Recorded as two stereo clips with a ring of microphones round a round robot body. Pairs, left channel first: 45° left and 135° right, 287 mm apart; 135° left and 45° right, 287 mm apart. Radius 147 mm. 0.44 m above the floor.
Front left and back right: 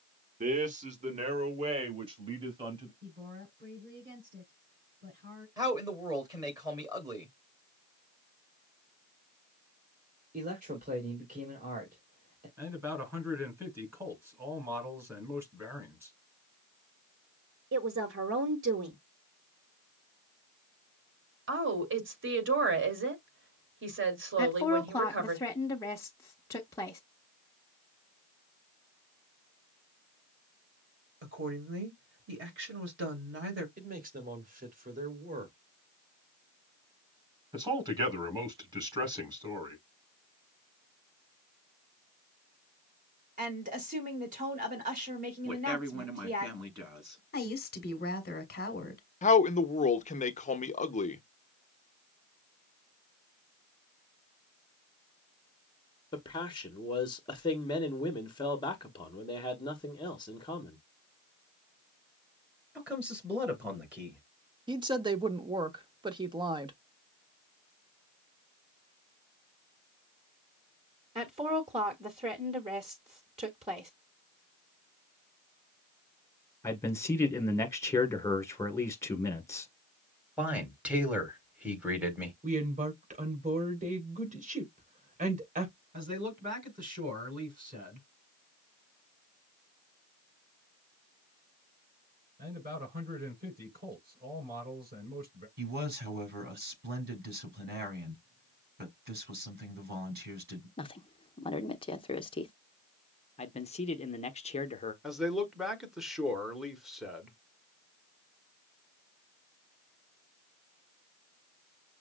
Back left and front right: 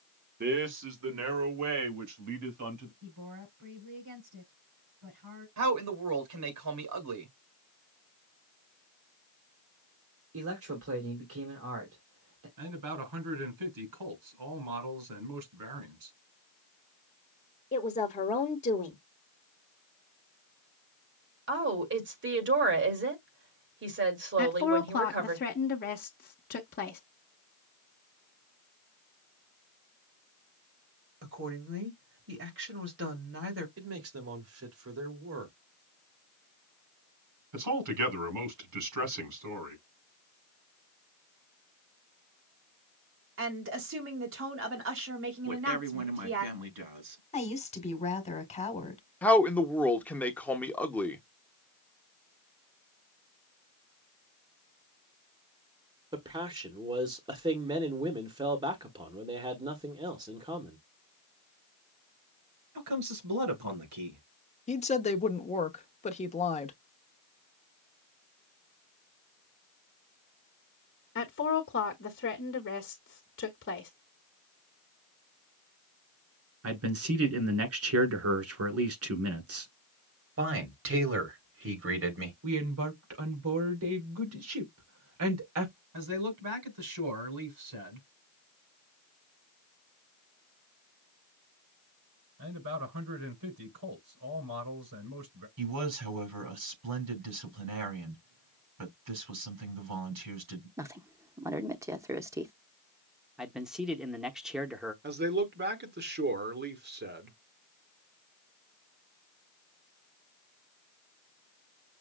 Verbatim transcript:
This is the narrow way which leadeth unto... He bore up bravely against it, but hard... How in the world can they call me ugly? Electroplating became an art. And about one hundred fifty cults, all models and most variants. It was of her own doing. Oh, it's Theodora, is it? He said slowly when he recovered. At four o'clock, the threatened arrests took place. Accordingly, the action was done neither. It makes them unfit for their work. It's altogether a most distressing story. And assuming the tone of an usher making an what announcement. What everyone in my yeah. family does. I used to be rather a coward. How in the world can they call me ugly? The passion was a thing men and women fell back upon when they had nothing else in common. How comes this blood upon the key? He'd said they wouldn't work, but he'd lied. At four o'clock, the threatened arrests took place. I'd been seated in the next chair to hers for at least two minutes. Fine, Taylor, he greeted me. We embarked on board a good ship, and after... As they looked back at the shore, Leaf said, and about one hundred fifty cults, all models and most... He was, however, a splendid disciplinarian, but this was something the volunteers did... Nothing, muttered Mitya through his teeth. I'd been seated in the next chair to her. As they looked back at the shore, Leaf said,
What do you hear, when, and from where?
0.4 s a man speaking: 85° right, 1.0 m; by 2.9 s 60° right, 2.5 m
3.0 s a woman speaking: 75° right, 4 m
5.6 s a man speaking: 60° right, 1.8 m
10.3 s a man speaking: 75° right, 2 m
12.6 s a man speaking: 55° right, 2.5 m
17.7 s a woman speaking: 165° right, 1.1 m
21.5 s a woman speaking: 90° right, 1.7 m
24.4 s a woman speaking: 115° left, 0.8 m
31.2 s a woman speaking: 90° right, 2.5 m
33.8 s a man speaking: 75° right, 1.7 m
37.5 s a man speaking: 60° right, 3.5 m
43.4 s a woman speaking: 80° right, 1.9 m
45.5 s a woman speaking: 60° right, 4.5 m
47.3 s a woman speaking: 80° left, 1.5 m
49.2 s a man speaking: 60° left, 0.8 m
56.1 s a man speaking: straight ahead, 1.0 m
62.8 s a man speaking: 50° right, 3 m
64.7 s a woman speaking: 170° left, 0.8 m
71.2 s a woman speaking: 160° left, 1.3 m
76.6 s a man speaking: 35° right, 1.7 m
80.4 s a man speaking: 50° right, 1.9 m
82.4 s a woman speaking: 70° right, 2.5 m
85.9 s a man speaking: 70° right, 3.5 m
92.4 s a man speaking: 75° right, 5 m
95.6 s a man speaking: 80° right, 3.5 m
100.8 s a woman speaking: 15° left, 0.8 m
103.4 s a man speaking: 40° left, 0.8 m
105.0 s a man speaking: 45° right, 1.2 m